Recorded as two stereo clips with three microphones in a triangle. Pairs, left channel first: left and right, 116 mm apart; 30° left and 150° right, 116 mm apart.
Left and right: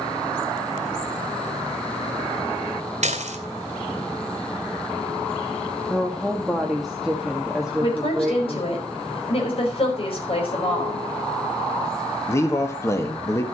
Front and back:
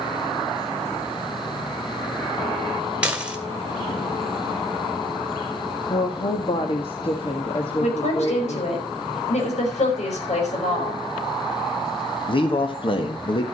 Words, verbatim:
Her whole body stiffened as with We plunged into it, and it was the filthiest place of all. Leave off playing, will it?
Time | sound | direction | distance
3.0 | dishes clattering | 70° right | 2.5 m
5.9 | a woman speaking | 5° right | 1.3 m
7.8 | a woman speaking | 50° left | 4.5 m
12.3 | a man speaking | 35° left | 1.3 m